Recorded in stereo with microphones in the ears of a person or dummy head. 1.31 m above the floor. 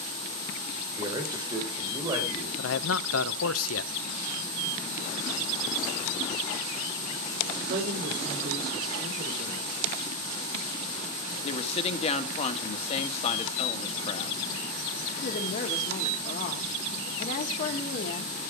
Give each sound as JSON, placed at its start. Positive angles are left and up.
{"t": 1.0, "sound": "a man speaking", "side_deg": -25, "distance_m": 3.5}
{"t": 2.6, "sound": "a man speaking", "side_deg": 85, "distance_m": 0.8}
{"t": 7.7, "sound": "a woman speaking", "side_deg": -50, "distance_m": 4.0}
{"t": 11.4, "sound": "a woman speaking", "side_deg": 40, "distance_m": 1.8}
{"t": 15.2, "sound": "a woman speaking", "side_deg": 50, "distance_m": 2.0}